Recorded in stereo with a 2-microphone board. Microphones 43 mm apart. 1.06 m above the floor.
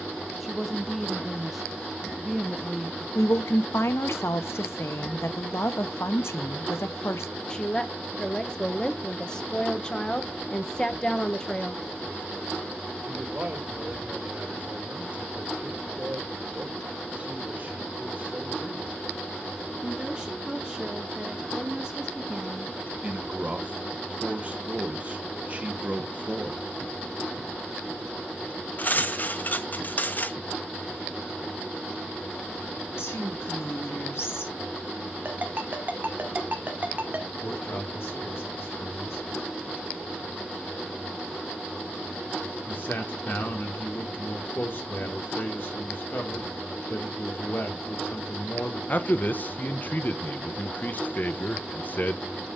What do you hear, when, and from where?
0.4 s a woman speaking: 5° right (ahead or behind), 0.5 m
3.1 s a woman speaking: 75° left (ahead or behind), 0.9 m
7.5 s a woman speaking: 20° left (ahead or behind), 0.9 m
13.1 s a man speaking: 35° right (ahead or behind), 3 m
19.8 s a woman speaking: 20° right (ahead or behind), 1.0 m
23.0 s a man speaking: 30° right (ahead or behind), 1.4 m
28.8 s cutlery clinking: 40° left (ahead or behind), 0.6 m
33.0 s a woman speaking: 75° left (ahead or behind), 3.5 m
35.2 s a ringtone: 45° right (ahead or behind), 1.6 m
37.4 s a man speaking: 65° left (ahead or behind), 5 m
42.6 s a man speaking: 50° left (ahead or behind), 2.5 m
48.9 s a man speaking: 45° left (ahead or behind), 0.8 m